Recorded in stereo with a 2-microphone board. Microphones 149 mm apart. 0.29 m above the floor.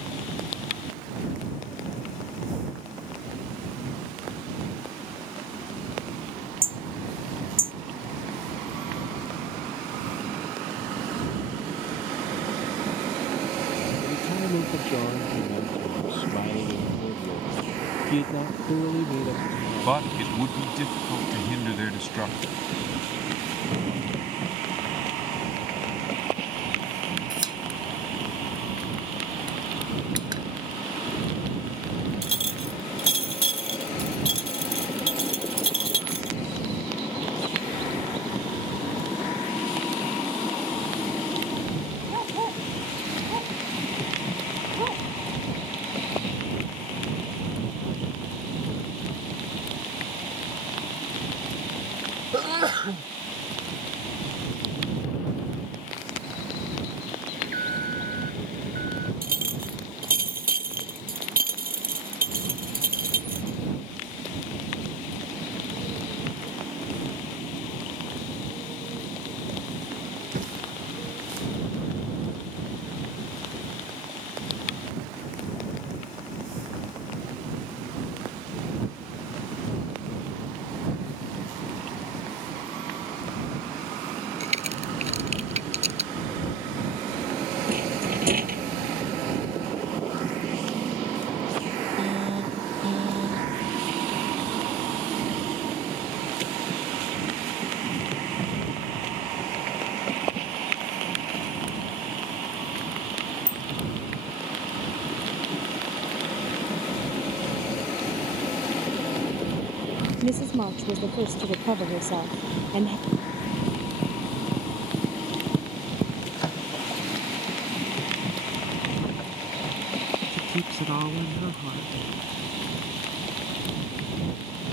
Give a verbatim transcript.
But it would be difficult to hinder their destruction. Missus March was the first to recover herself, and she keeps it all in her heart.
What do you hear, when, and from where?
6.6 s hammering: 75° right (ahead or behind)
14.0 s a man speaking: 55° left (ahead or behind)
19.9 s a man speaking: 5° left (ahead or behind)
23.7 s an explosion: 45° right (ahead or behind)
27.3 s a pop: 30° right (ahead or behind)
32.2 s a clink: 40° left (ahead or behind)
42.1 s a dog barking: 30° right (ahead or behind)
52.3 s a sneeze: 35° right (ahead or behind)
57.3 s an alarm: 75° right (ahead or behind)
59.2 s a clink: 80° right
70.3 s a whoosh: 60° right (ahead or behind)
84.4 s a crack: 45° right (ahead or behind)
87.7 s a rattle: 80° right
92.0 s an alarm: 40° right (ahead or behind)
103.5 s a bicycle bell: 65° right (ahead or behind)
110.2 s a woman speaking: 40° right (ahead or behind)
113.1 s tapping: 10° right (ahead or behind)
116.2 s a drawer: 30° left (ahead or behind)
120.3 s a woman speaking: 45° right (ahead or behind)